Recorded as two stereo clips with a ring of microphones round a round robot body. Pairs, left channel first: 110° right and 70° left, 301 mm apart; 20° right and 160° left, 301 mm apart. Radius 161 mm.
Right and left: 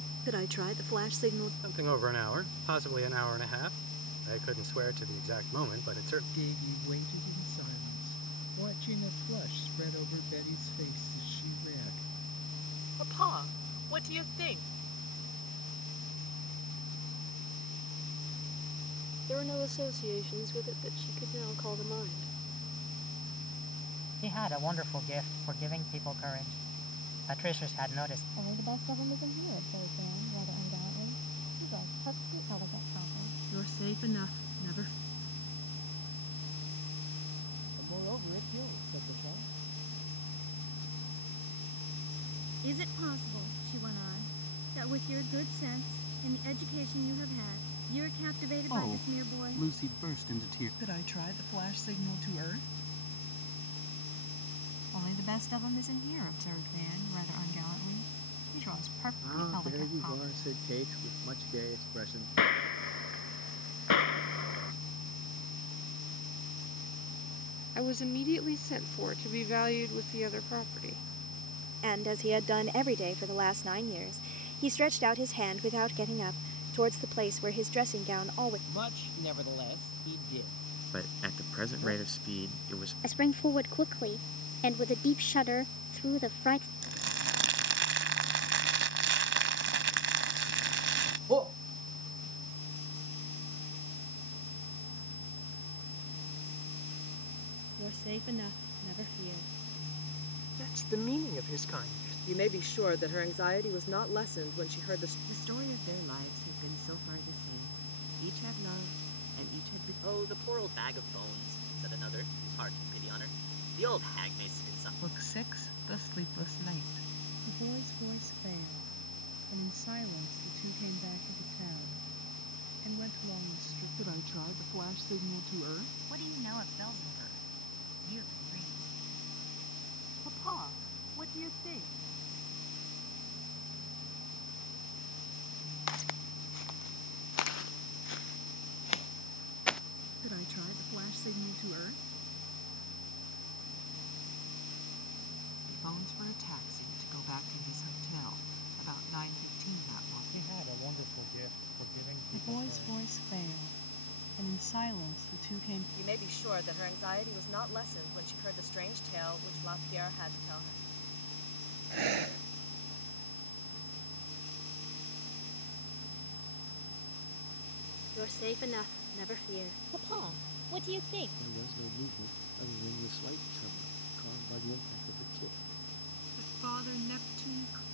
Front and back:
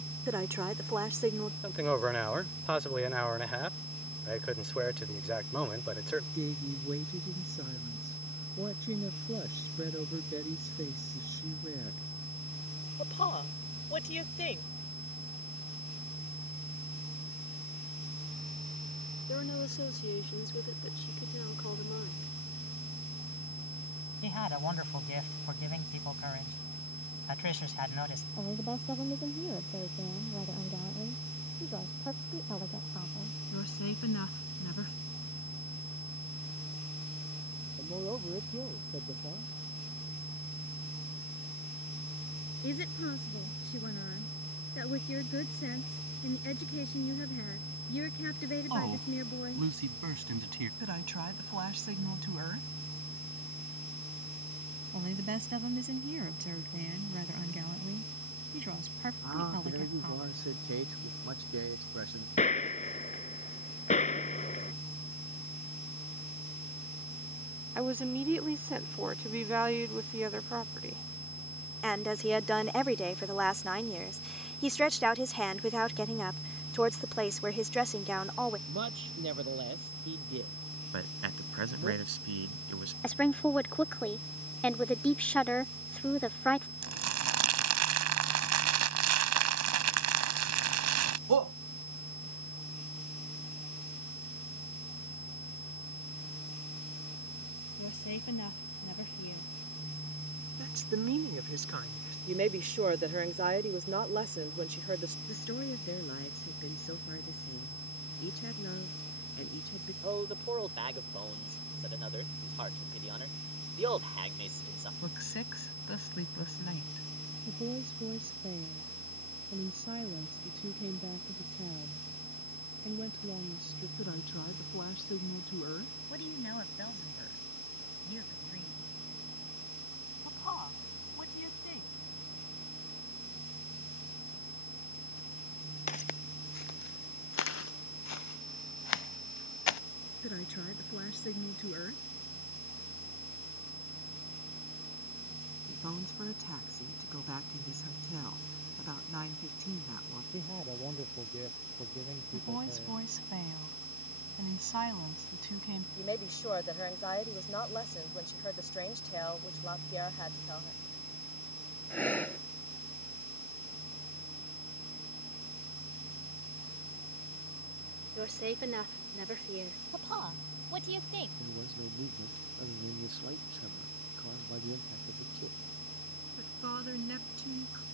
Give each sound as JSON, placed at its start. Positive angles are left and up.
{"t": 0.3, "sound": "a woman speaking", "azimuth_deg": 80}
{"t": 1.6, "sound": "a man speaking", "azimuth_deg": 70}
{"t": 6.3, "sound": "a woman speaking", "azimuth_deg": -125}
{"t": 13.0, "sound": "a woman speaking", "azimuth_deg": -85}
{"t": 19.3, "sound": "a woman speaking", "azimuth_deg": -25}
{"t": 24.2, "sound": "a man speaking", "azimuth_deg": -25}
{"t": 28.4, "sound": "a woman speaking", "azimuth_deg": 70}
{"t": 33.5, "sound": "a woman speaking", "azimuth_deg": -60}
{"t": 37.8, "sound": "a man speaking", "azimuth_deg": 75}
{"t": 42.6, "sound": "a woman speaking", "azimuth_deg": 35}
{"t": 48.7, "sound": "a man speaking", "azimuth_deg": 170}
{"t": 50.8, "sound": "a woman speaking", "azimuth_deg": -175}
{"t": 54.9, "sound": "a woman speaking", "azimuth_deg": -140}
{"t": 59.2, "sound": "a man speaking", "azimuth_deg": 120}
{"t": 62.4, "sound": "a gunshot", "azimuth_deg": -90}
{"t": 67.8, "sound": "a woman speaking", "azimuth_deg": -125}
{"t": 71.8, "sound": "a woman speaking", "azimuth_deg": 65}
{"t": 78.7, "sound": "a man speaking", "azimuth_deg": -150}
{"t": 80.9, "sound": "a man speaking", "azimuth_deg": 160}
{"t": 83.0, "sound": "a woman speaking", "azimuth_deg": -105}
{"t": 86.8, "sound": "crumpling", "azimuth_deg": 120}
{"t": 91.3, "sound": "a shout", "azimuth_deg": 140}
{"t": 97.8, "sound": "a woman speaking", "azimuth_deg": 15}
{"t": 100.6, "sound": "a woman speaking", "azimuth_deg": 160}
{"t": 102.3, "sound": "a woman speaking", "azimuth_deg": -150}
{"t": 105.3, "sound": "a woman speaking", "azimuth_deg": 35}
{"t": 110.0, "sound": "a man speaking", "azimuth_deg": 90}
{"t": 115.0, "sound": "a woman speaking", "azimuth_deg": -65}
{"t": 117.5, "sound": "a woman speaking", "azimuth_deg": 85}
{"t": 124.0, "sound": "a woman speaking", "azimuth_deg": 25}
{"t": 126.1, "sound": "a woman speaking", "azimuth_deg": 30}
{"t": 130.2, "sound": "a woman speaking", "azimuth_deg": -30}
{"t": 135.9, "sound": "footsteps", "azimuth_deg": -90}
{"t": 140.2, "sound": "a woman speaking", "azimuth_deg": 35}
{"t": 145.7, "sound": "a woman speaking", "azimuth_deg": -120}
{"t": 150.3, "sound": "a man speaking", "azimuth_deg": -125}
{"t": 152.3, "sound": "a woman speaking", "azimuth_deg": 180}
{"t": 155.9, "sound": "a woman speaking", "azimuth_deg": -100}
{"t": 161.9, "sound": "breathing", "azimuth_deg": 65}
{"t": 168.2, "sound": "a woman speaking", "azimuth_deg": -155}
{"t": 169.9, "sound": "a woman speaking", "azimuth_deg": 135}
{"t": 171.4, "sound": "a man speaking", "azimuth_deg": -155}
{"t": 176.4, "sound": "a woman speaking", "azimuth_deg": 105}